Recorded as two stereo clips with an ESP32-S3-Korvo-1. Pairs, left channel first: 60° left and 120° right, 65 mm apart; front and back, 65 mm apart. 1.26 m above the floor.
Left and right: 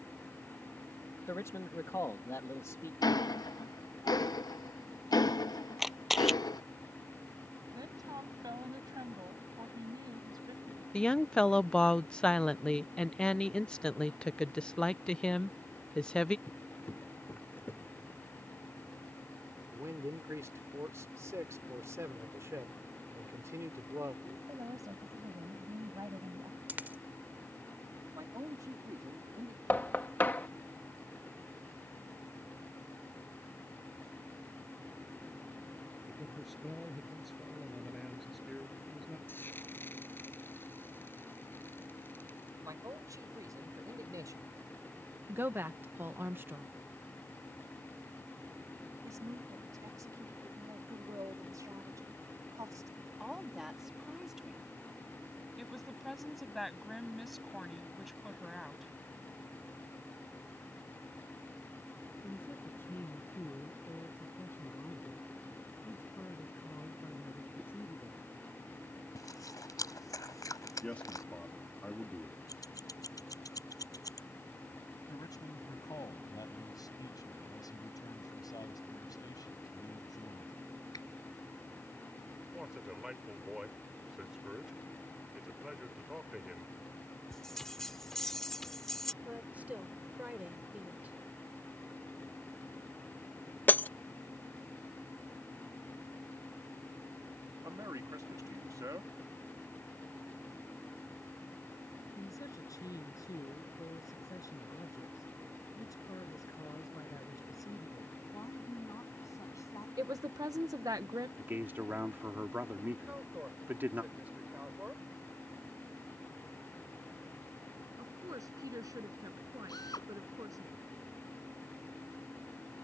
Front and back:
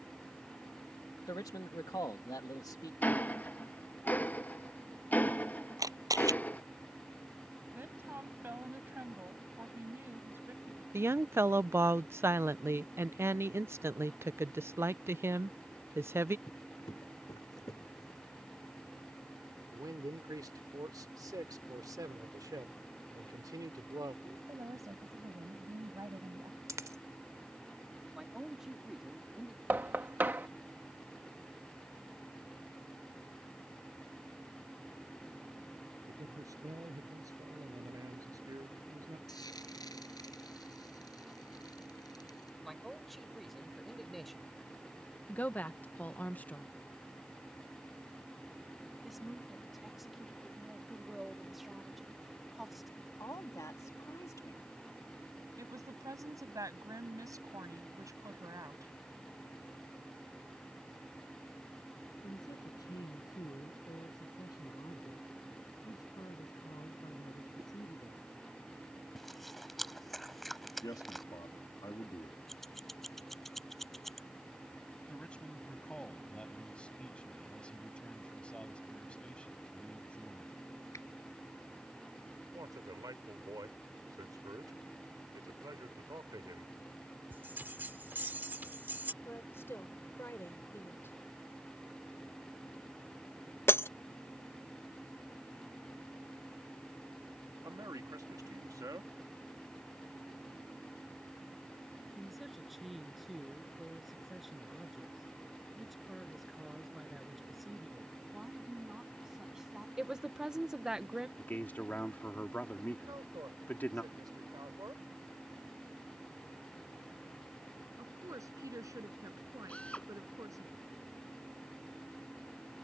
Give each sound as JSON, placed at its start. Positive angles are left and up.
{"t": 1.3, "sound": "a man speaking", "azimuth_deg": 15}
{"t": 3.0, "sound": "ticking", "azimuth_deg": 65}
{"t": 5.8, "sound": "a camera shutter", "azimuth_deg": 155}
{"t": 7.7, "sound": "a woman speaking", "azimuth_deg": -125}
{"t": 10.9, "sound": "a woman speaking", "azimuth_deg": 135}
{"t": 16.5, "sound": "footsteps", "azimuth_deg": 5}
{"t": 19.7, "sound": "a man speaking", "azimuth_deg": -165}
{"t": 24.2, "sound": "a woman speaking", "azimuth_deg": -145}
{"t": 26.7, "sound": "a dropped coin", "azimuth_deg": -175}
{"t": 28.1, "sound": "a man speaking", "azimuth_deg": -95}
{"t": 29.7, "sound": "knocking", "azimuth_deg": 120}
{"t": 36.1, "sound": "a man speaking", "azimuth_deg": 150}
{"t": 39.3, "sound": "frying", "azimuth_deg": 5}
{"t": 42.6, "sound": "a man speaking", "azimuth_deg": -90}
{"t": 45.3, "sound": "a woman speaking", "azimuth_deg": -65}
{"t": 49.0, "sound": "a woman speaking", "azimuth_deg": -90}
{"t": 53.2, "sound": "a woman speaking", "azimuth_deg": -35}
{"t": 55.6, "sound": "a woman speaking", "azimuth_deg": 150}
{"t": 62.2, "sound": "a man speaking", "azimuth_deg": 5}
{"t": 67.6, "sound": "a zipper", "azimuth_deg": 125}
{"t": 69.2, "sound": "chewing", "azimuth_deg": 90}
{"t": 70.8, "sound": "a man speaking", "azimuth_deg": -10}
{"t": 72.5, "sound": "scissors", "azimuth_deg": 85}
{"t": 75.1, "sound": "a man speaking", "azimuth_deg": 75}
{"t": 80.9, "sound": "a finger snap", "azimuth_deg": 40}
{"t": 82.5, "sound": "a man speaking", "azimuth_deg": 160}
{"t": 87.3, "sound": "a bell", "azimuth_deg": 140}
{"t": 89.2, "sound": "a woman speaking", "azimuth_deg": -55}
{"t": 93.7, "sound": "breaking glass", "azimuth_deg": 20}
{"t": 97.6, "sound": "a man speaking", "azimuth_deg": -150}
{"t": 102.2, "sound": "a man speaking", "azimuth_deg": 90}
{"t": 108.3, "sound": "a woman speaking", "azimuth_deg": 100}
{"t": 110.0, "sound": "a woman speaking", "azimuth_deg": -100}
{"t": 111.4, "sound": "a man speaking", "azimuth_deg": -65}
{"t": 113.0, "sound": "a woman speaking", "azimuth_deg": 175}
{"t": 118.0, "sound": "a woman speaking", "azimuth_deg": -145}
{"t": 119.7, "sound": "a drill", "azimuth_deg": 70}